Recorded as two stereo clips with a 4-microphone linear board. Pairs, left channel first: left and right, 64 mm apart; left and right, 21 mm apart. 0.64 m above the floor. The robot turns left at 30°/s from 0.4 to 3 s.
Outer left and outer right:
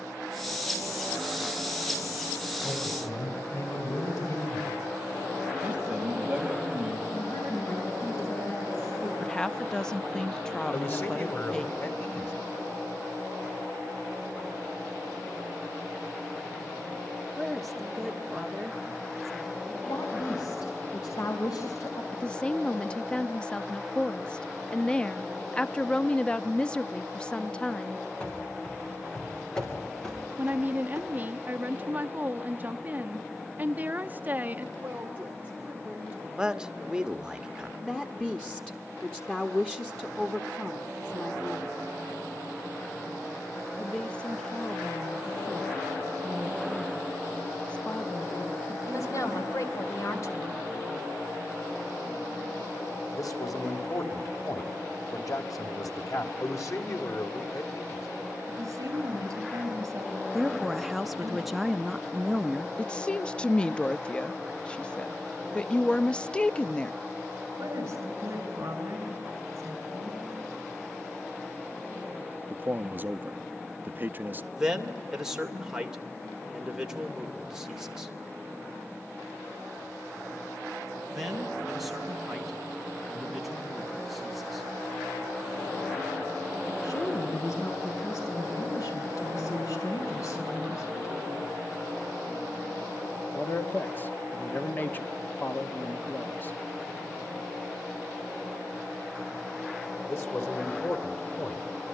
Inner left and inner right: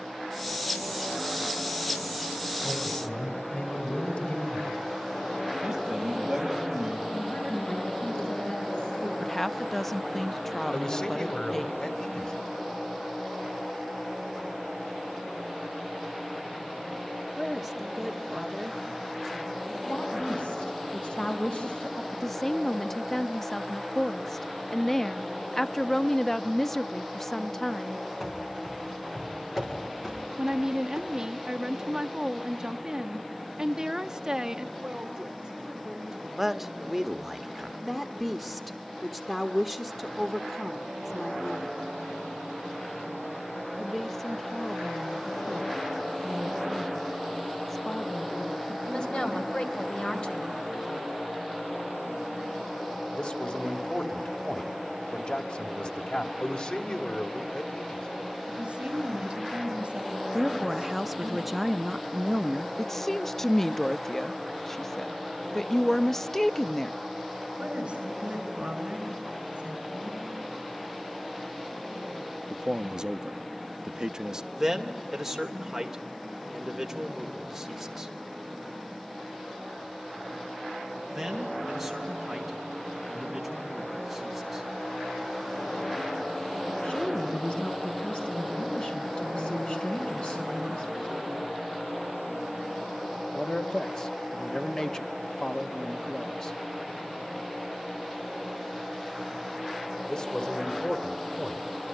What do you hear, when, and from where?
2.6 s a man speaking: 70° left (ahead or behind), 5 m; by 4.7 s 55° left (ahead or behind), 5 m
5.6 s a man speaking: 20° right (ahead or behind), 4 m
7.1 s a woman speaking: 70° left (ahead or behind), 10 m
9.2 s a woman speaking: 10° left (ahead or behind), 0.5 m
10.7 s a man speaking: 35° left (ahead or behind), 2 m
17.4 s a woman speaking: centre (ahead or behind), 1.8 m
19.9 s a woman speaking: 80° left, 3 m
22.1 s a woman speaking: 15° left (ahead or behind), 0.6 m
28.2 s running footsteps: 15° left (ahead or behind), 3 m; by 31.1 s 5° left (ahead or behind), 6 m
30.4 s a woman speaking: 25° right (ahead or behind), 1.0 m
34.8 s a woman speaking: 25° right (ahead or behind), 2.0 m
36.4 s a man speaking: 10° right (ahead or behind), 0.8 m
37.8 s a woman speaking: 15° left (ahead or behind), 1.1 m
43.8 s a woman speaking: 20° left (ahead or behind), 0.8 m
48.9 s a woman speaking: 55° left (ahead or behind), 3 m
53.1 s a man speaking: 65° left (ahead or behind), 3.5 m
56.4 s a man speaking: 55° left (ahead or behind), 2.5 m
58.5 s a woman speaking: 55° right (ahead or behind), 5.5 m
60.3 s a woman speaking: centre (ahead or behind), 0.5 m
62.8 s a woman speaking: 15° left (ahead or behind), 0.5 m
67.6 s a woman speaking: 45° right (ahead or behind), 6.5 m
72.5 s a man speaking: 30° right (ahead or behind), 0.6 m
74.5 s a man speaking: 10° right (ahead or behind), 2.5 m
81.1 s a man speaking: 5° right (ahead or behind), 4.5 m
86.8 s a woman speaking: 60° left (ahead or behind), 6.5 m
93.3 s a man speaking: 30° left (ahead or behind), 1.2 m
100.1 s a man speaking: 45° left (ahead or behind), 2.5 m